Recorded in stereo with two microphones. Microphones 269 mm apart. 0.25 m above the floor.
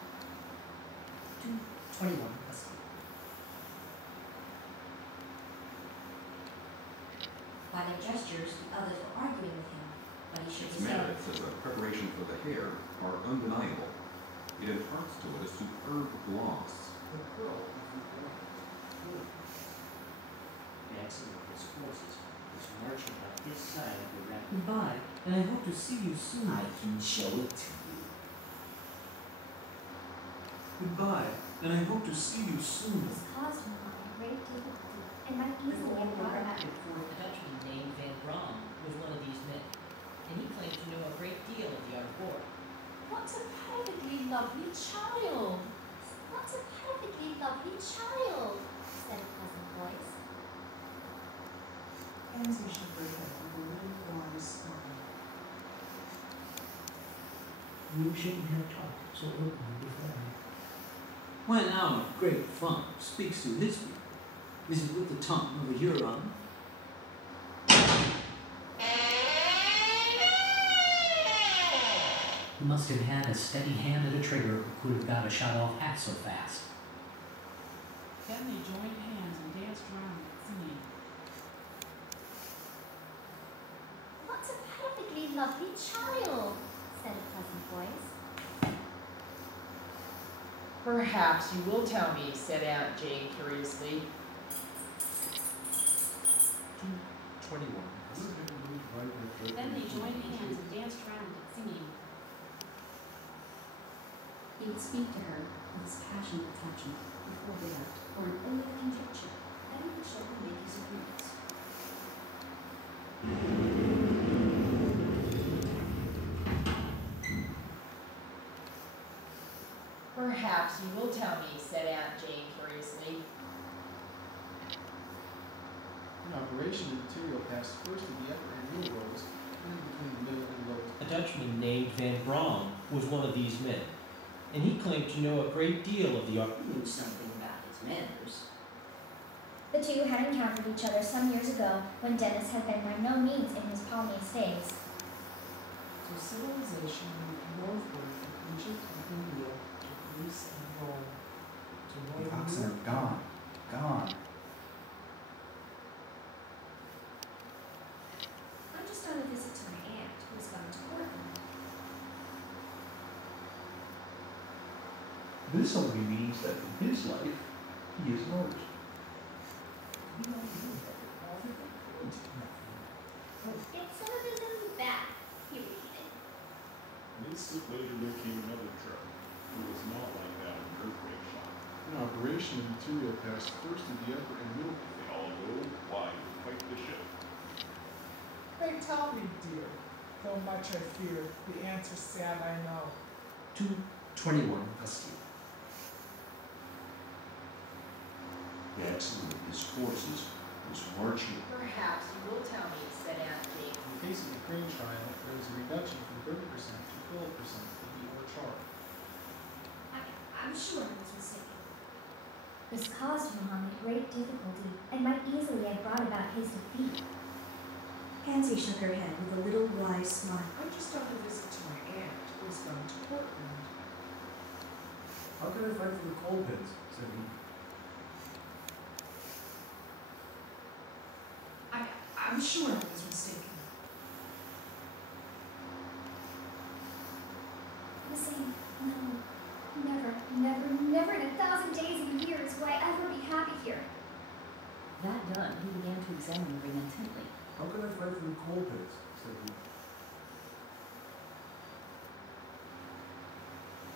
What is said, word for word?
twenty-one. Let's see. By their gestures, the others were arguing with him, but he shook his head. Its merits as a preparation for the hair are undeniable. It imparts to it a superb gloss. The curl of the hair. Dancing with his horses was marching by his side of the ramp. Goodbye, and I hope to see you soon. I can show it to you. Goodbye, and I hope to see you soon. This caused me a great difficulty, and might easily have brought back. For a Dutchman named Van Braam was one of these men, and he claimed to know a great deal of the art of war. What a perfectly lovely child! What a perfectly lovely child! Said a pleasant voice. Pansy shook her head with a little warm smile. You shouldn't have talked so openly before me. When our great father speaks to his people, is it with the tongue of a Huron? He must have had a steady hand at a trigger or could have got a shot off half so fast. Then they joined hands and danced around, singing. What a perfectly lovely child, said a pleasant voice. Perhaps you will tell me, said Aunt Jane curiously. twenty-one. Then they joined hands and danced around, singing. He would speak to her with his passionate attachment before they left, or an only a conjecture. Then he would show her make his appearance. Perhaps you will tell me, said Aunt Jane curiously. In operation, the material passed first to the upper and middle rows, and then between the middle and lower. A Dutchman named Van Braam was one of these men, and he claimed to know a great deal of the art. He knew something about his manners. The two had encountered each other some years ago when Dennis had been by no means in his palmiest days. So civilization moved northward from Egypt and India to Greece and Rome. To the oxen are gone, gone. I'm just on a visit to my aunt who is going to Portland. This only means that in his life, he is Lord. It's some of his own back, he repeated. This later became another truck. It was not like that in an earthquake shop. In operation, the material passed first to the upper and middle. They all go wide to fight the ship. Pray tell me, dear, though much I fear, the answer's sad, I know. two twenty-one Husky. Jackson with his forces was marching. Perhaps you will tell me, said Aunt Jane. In the case of the Crane trial, there was a reduction from thirty percent to twelve percent of the or char. I, I'm sure I was mistaken. This caused Muhammad great difficulty and might easily have brought about his defeat. Pansy shook her head with a little wise smile. I just on a visit to my aunt who was going to Portland. How can I fight for the coal pits? Said he. I'm sure I was mistaken. The same, no, never, never, never in a thousand days and years would I ever be happy here. That done, he began to examine the ring intently. How can I fight for the coal pits? Said he.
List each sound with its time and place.
1.4 s a man speaking: 25° left (ahead or behind), 1.2 m
7.7 s a woman speaking: 50° right (ahead or behind), 2.5 m
10.6 s a man speaking: 50° right (ahead or behind), 1.4 m
17.1 s a man speaking: 45° right (ahead or behind), 2.0 m
20.9 s a man speaking: 40° left (ahead or behind), 1.8 m
24.5 s a man speaking: 30° right (ahead or behind), 1.1 m
26.5 s a man speaking: 10° left (ahead or behind), 1.5 m
30.8 s a man speaking: 65° right (ahead or behind), 2.5 m
33.0 s a woman speaking: 30° left (ahead or behind), 2 m
35.7 s a woman speaking: 35° right (ahead or behind), 1.7 m
37.1 s a man speaking: 35° right (ahead or behind), 1.4 m
43.0 s a woman speaking: 15° left (ahead or behind), 1.0 m
46.2 s a woman speaking: 15° right (ahead or behind), 1.1 m
52.3 s a woman speaking: 25° left (ahead or behind), 1.6 m
57.9 s a man speaking: 60° right (ahead or behind), 2 m
61.5 s a man speaking: 10° left (ahead or behind), 1.4 m
67.7 s a door slam: 25° right (ahead or behind), 1.1 m
72.6 s a man speaking: 25° right (ahead or behind), 1.3 m
78.3 s a woman speaking: 25° right (ahead or behind), 1.2 m
84.2 s a woman speaking: 5° left (ahead or behind), 1.1 m
88.4 s a crack: 75° right (ahead or behind), 0.7 m
90.8 s a woman speaking: centre (ahead or behind), 1.2 m
94.5 s keys jangling: 5° right (ahead or behind), 1.6 m
96.8 s a man speaking: 5° left (ahead or behind), 1.1 m
98.1 s a man speaking: 25° right (ahead or behind), 1.7 m
99.5 s a woman speaking: centre (ahead or behind), 1.9 m
104.6 s a woman speaking: 30° right (ahead or behind), 3 m
108.4 s a woman speaking: 60° right (ahead or behind), 2.5 m
113.2 s a sliding door: 70° left (ahead or behind), 1.1 m
120.2 s a woman speaking: 20° right (ahead or behind), 1.4 m
126.2 s a man speaking: 15° right (ahead or behind), 1.2 m
131.0 s a man speaking: 25° left (ahead or behind), 1.1 m
136.6 s a woman speaking: 45° right (ahead or behind), 2.5 m
139.7 s a woman speaking: 25° left (ahead or behind), 0.9 m
146.0 s a woman speaking: 20° right (ahead or behind), 1.3 m
152.2 s a man speaking: 5° left (ahead or behind), 1.1 m
158.7 s a woman speaking: 35° right (ahead or behind), 1.7 m
165.5 s a man speaking: 10° right (ahead or behind), 1.1 m
170.0 s a man speaking: 40° left (ahead or behind), 2.5 m
173.7 s a woman speaking: 35° right (ahead or behind), 2 m
177.1 s a man speaking: 40° left (ahead or behind), 2.0 m
181.9 s a man speaking: 5° left (ahead or behind), 1.5 m
184.8 s a man speaking: 5° left (ahead or behind), 1.1 m
188.6 s a woman speaking: 15° right (ahead or behind), 1.1 m
193.6 s a man speaking: 30° right (ahead or behind), 1.9 m
198.8 s a man speaking: 20° left (ahead or behind), 1.2 m
201.5 s a woman speaking: 45° right (ahead or behind), 2 m
203.8 s a man speaking: 15° right (ahead or behind), 1.3 m
209.9 s a woman speaking: 50° right (ahead or behind), 2 m
212.7 s a woman speaking: 15° left (ahead or behind), 1.3 m
218.2 s a woman speaking: 45° right (ahead or behind), 1.7 m
220.6 s a woman speaking: 40° right (ahead or behind), 1.8 m
225.4 s a man speaking: 25° right (ahead or behind), 2.5 m
231.7 s a woman speaking: 65° right (ahead or behind), 2.5 m
238.1 s a woman speaking: 30° right (ahead or behind), 1.5 m
245.0 s a woman speaking: 35° right (ahead or behind), 1.3 m
247.6 s a man speaking: 45° right (ahead or behind), 2.5 m